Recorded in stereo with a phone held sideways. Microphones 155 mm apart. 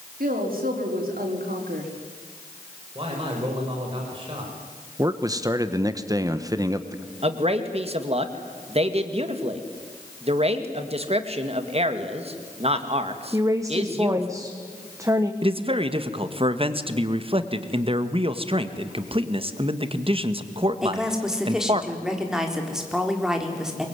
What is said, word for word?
Still, silver was unconquered. Why am I rolling all about the shop? Work was started the next day on fitting up the... A great piece of luck. They did beautifully. The rate of description of areas, not arcs, he raised is his voice, turning... It is very difficult for events to be reflected in their real strength and completeness amid the conditions of court life. A glance was sufficient to recognize that the sprawly writing was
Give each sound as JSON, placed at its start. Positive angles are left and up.
{"t": 0.2, "sound": "a woman speaking", "side_deg": -75, "distance_m": 5.0}
{"t": 3.0, "sound": "a man speaking", "side_deg": -35, "distance_m": 6.5}
{"t": 5.0, "sound": "a man speaking", "side_deg": -25, "distance_m": 1.0}
{"t": 7.2, "sound": "a man speaking", "side_deg": -40, "distance_m": 2.0}
{"t": 13.3, "sound": "a woman speaking", "side_deg": -20, "distance_m": 1.3}
{"t": 15.4, "sound": "a man speaking", "side_deg": -35, "distance_m": 1.5}
{"t": 20.8, "sound": "a woman speaking", "side_deg": -5, "distance_m": 3.5}